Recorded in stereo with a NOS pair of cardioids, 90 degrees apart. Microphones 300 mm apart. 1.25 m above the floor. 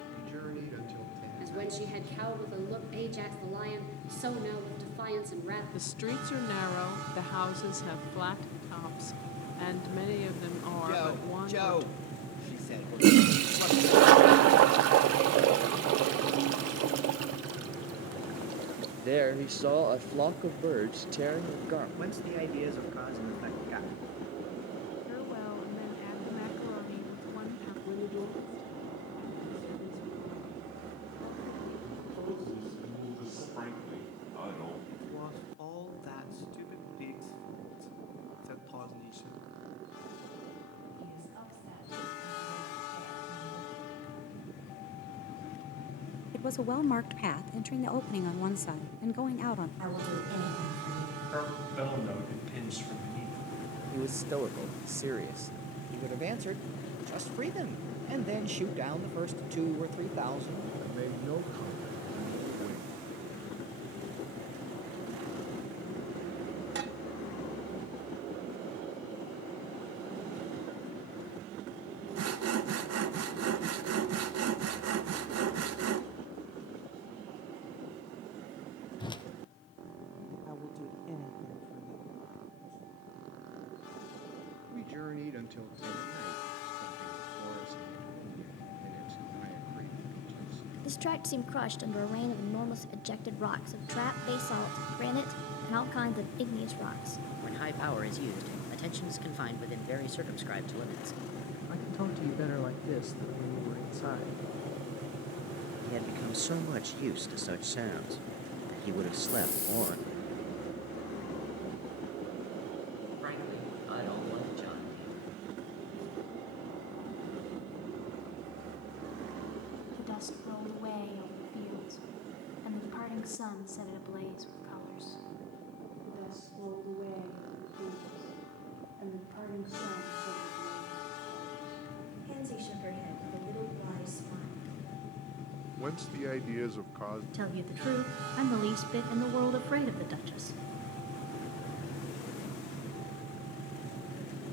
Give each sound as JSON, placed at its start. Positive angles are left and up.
{"t": 0.1, "sound": "a man speaking", "azimuth_deg": -55, "distance_m": 5.0}
{"t": 1.4, "sound": "a woman speaking", "azimuth_deg": -35, "distance_m": 3.0}
{"t": 5.7, "sound": "a woman speaking", "azimuth_deg": 65, "distance_m": 0.7}
{"t": 10.9, "sound": "a man speaking", "azimuth_deg": 60, "distance_m": 1.9}
{"t": 13.0, "sound": "a toilet flushing", "azimuth_deg": -60, "distance_m": 0.5}
{"t": 19.0, "sound": "a man speaking", "azimuth_deg": -30, "distance_m": 0.5}
{"t": 22.0, "sound": "a man speaking", "azimuth_deg": -55, "distance_m": 2.0}
{"t": 25.1, "sound": "a woman speaking", "azimuth_deg": 60, "distance_m": 0.8}
{"t": 27.9, "sound": "a woman speaking", "azimuth_deg": 65, "distance_m": 2.0}
{"t": 31.8, "sound": "a man speaking", "azimuth_deg": -65, "distance_m": 5.0}
{"t": 33.5, "sound": "a man speaking", "azimuth_deg": -5, "distance_m": 8.5}
{"t": 34.9, "sound": "a man speaking", "azimuth_deg": 60, "distance_m": 2.0}
{"t": 41.0, "sound": "a woman speaking", "azimuth_deg": -65, "distance_m": 10.0}
{"t": 46.3, "sound": "a woman speaking", "azimuth_deg": 30, "distance_m": 0.6}
{"t": 49.8, "sound": "a woman speaking", "azimuth_deg": -65, "distance_m": 9.0}
{"t": 51.3, "sound": "a man speaking", "azimuth_deg": 0, "distance_m": 7.5}
{"t": 53.9, "sound": "a man speaking", "azimuth_deg": -10, "distance_m": 0.5}
{"t": 55.9, "sound": "a man speaking", "azimuth_deg": -25, "distance_m": 0.5}
{"t": 60.8, "sound": "a man speaking", "azimuth_deg": -55, "distance_m": 0.8}
{"t": 66.8, "sound": "dishes clattering", "azimuth_deg": -40, "distance_m": 0.9}
{"t": 72.2, "sound": "sawing", "azimuth_deg": -55, "distance_m": 1.1}
{"t": 79.0, "sound": "a whoosh", "azimuth_deg": 15, "distance_m": 1.1}
{"t": 80.5, "sound": "a woman speaking", "azimuth_deg": 0, "distance_m": 0.7}
{"t": 84.7, "sound": "a man speaking", "azimuth_deg": -40, "distance_m": 1.9}
{"t": 90.8, "sound": "a woman speaking", "azimuth_deg": 45, "distance_m": 0.8}
{"t": 97.4, "sound": "a man speaking", "azimuth_deg": 40, "distance_m": 0.7}
{"t": 101.7, "sound": "a man speaking", "azimuth_deg": 55, "distance_m": 0.5}
{"t": 105.8, "sound": "a man speaking", "azimuth_deg": -35, "distance_m": 0.8}
{"t": 109.2, "sound": "a hiss", "azimuth_deg": 30, "distance_m": 4.0}
{"t": 113.2, "sound": "a man speaking", "azimuth_deg": -45, "distance_m": 6.5}
{"t": 120.0, "sound": "a woman speaking", "azimuth_deg": 65, "distance_m": 3.0}
{"t": 126.1, "sound": "a woman speaking", "azimuth_deg": -30, "distance_m": 4.0}
{"t": 132.2, "sound": "a woman speaking", "azimuth_deg": -30, "distance_m": 6.5}
{"t": 135.8, "sound": "a man speaking", "azimuth_deg": 0, "distance_m": 0.5}
{"t": 137.3, "sound": "a woman speaking", "azimuth_deg": -45, "distance_m": 1.8}